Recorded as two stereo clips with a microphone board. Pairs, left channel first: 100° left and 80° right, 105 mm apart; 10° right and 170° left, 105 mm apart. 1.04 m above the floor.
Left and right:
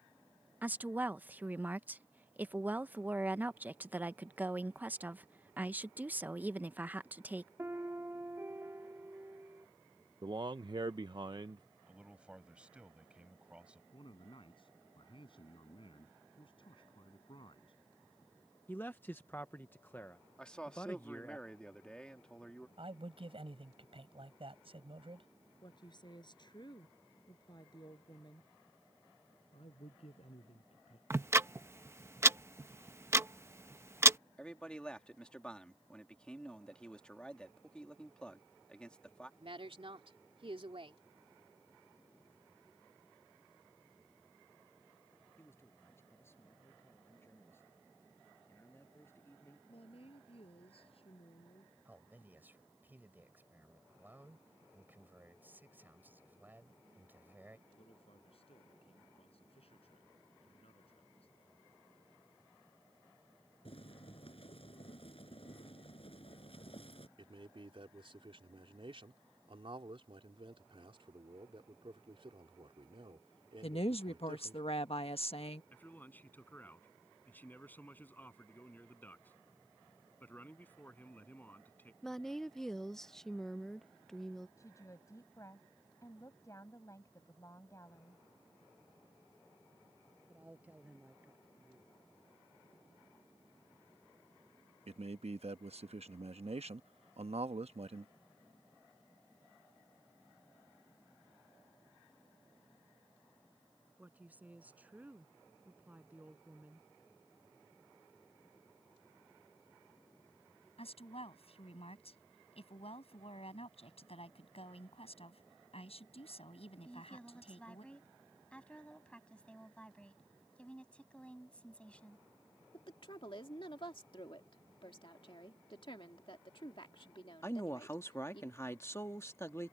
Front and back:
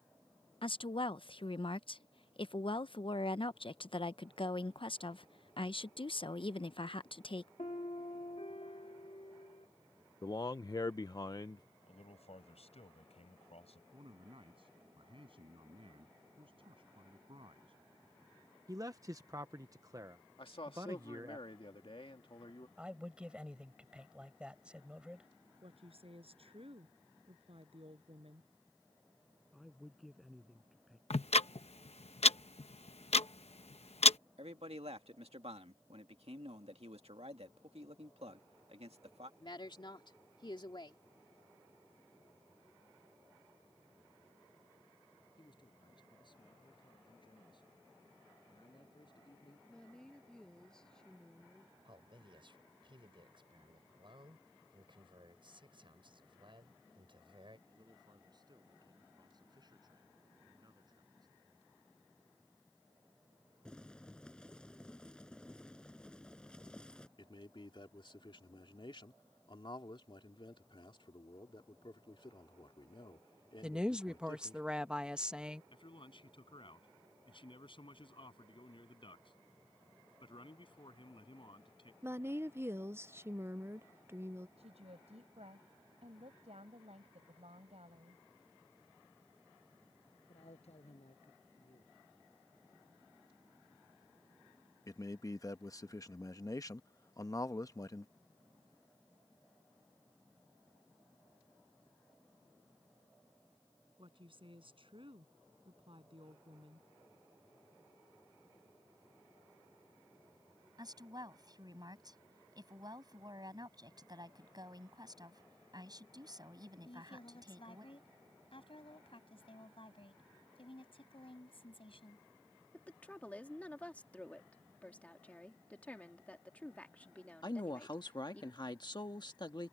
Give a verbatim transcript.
As to wealth, he remarked, if wealth were an object that I could go in quest of, I should do so even if I had to take... The long hair behind. A little farther still, they came across a... One of the knights, a handsome young man, was touched by the prize. He left his property to Clara. I saw Silvery Mary the other day and told her you were... I would give anything to paint like that, said Mildred. What you say is true, replied the old woman. I would give anything to paint. Everybody laughed at Mister Bonham when it became known that he was to ride that pokey-looking plug against the fox. Matters not. He is away. He was to rise by the small hotel in Germany. On that first evening, Mommy, yes, she murmured. Helvidius repeated the experiment alone and converted six ounces of lead into very... A little farther still, they came across a fisher trail and another trail was there. It may be that with sufficient imagination, a novelist might invent a past for the world that would perfectly fit onto what we know. And the news reports the rabbi as saying, after lunch he took her out, and she never so much as offered to go near the ducks. But running before him led him on to take... My native hills, she murmured, dreamily. She drew a deep breath and looked down the length of the long gallery. But I'll tell him I've got you. It may be that with sufficient imagination, a novelist might... In- What you say is true, replied the old woman. As to wealth, he remarked, if wealth were an object that I could go in quest of, I should do so even if I had to take away. After a little practice, they will vibrate, giving a tickling sensation. But the trouble is, none of us threw it, burst out Jerry, determined that the true fact should be known. I know a house where I can hide so snugly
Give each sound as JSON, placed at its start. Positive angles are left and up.
{"t": 0.6, "sound": "a woman speaking", "azimuth_deg": -10}
{"t": 7.6, "sound": "a piano", "azimuth_deg": -15}
{"t": 10.2, "sound": "a man speaking", "azimuth_deg": -55}
{"t": 11.9, "sound": "a man speaking", "azimuth_deg": 0}
{"t": 13.9, "sound": "a man speaking", "azimuth_deg": 135}
{"t": 18.7, "sound": "a man speaking", "azimuth_deg": 155}
{"t": 20.4, "sound": "a man speaking", "azimuth_deg": 20}
{"t": 22.8, "sound": "a man speaking", "azimuth_deg": -110}
{"t": 25.6, "sound": "a woman speaking", "azimuth_deg": 145}
{"t": 29.5, "sound": "a man speaking", "azimuth_deg": 80}
{"t": 31.1, "sound": "ticking", "azimuth_deg": -15}
{"t": 34.4, "sound": "a man speaking", "azimuth_deg": 180}
{"t": 39.4, "sound": "a woman speaking", "azimuth_deg": -50}
{"t": 45.4, "sound": "a man speaking", "azimuth_deg": 35}
{"t": 49.7, "sound": "a woman speaking", "azimuth_deg": 75}
{"t": 51.9, "sound": "a man speaking", "azimuth_deg": -150}
{"t": 57.7, "sound": "a man speaking", "azimuth_deg": 120}
{"t": 63.6, "sound": "boiling", "azimuth_deg": 70}
{"t": 67.2, "sound": "a man speaking", "azimuth_deg": -50}
{"t": 73.6, "sound": "a woman speaking", "azimuth_deg": 90}
{"t": 75.7, "sound": "a man speaking", "azimuth_deg": 25}
{"t": 82.0, "sound": "a woman speaking", "azimuth_deg": 180}
{"t": 84.6, "sound": "a woman speaking", "azimuth_deg": 160}
{"t": 90.3, "sound": "a man speaking", "azimuth_deg": -5}
{"t": 94.9, "sound": "a man speaking", "azimuth_deg": -70}
{"t": 104.0, "sound": "a woman speaking", "azimuth_deg": -155}
{"t": 110.8, "sound": "a woman speaking", "azimuth_deg": 120}
{"t": 116.8, "sound": "a woman speaking", "azimuth_deg": 20}
{"t": 122.7, "sound": "a woman speaking", "azimuth_deg": 65}
{"t": 127.4, "sound": "a woman speaking", "azimuth_deg": 35}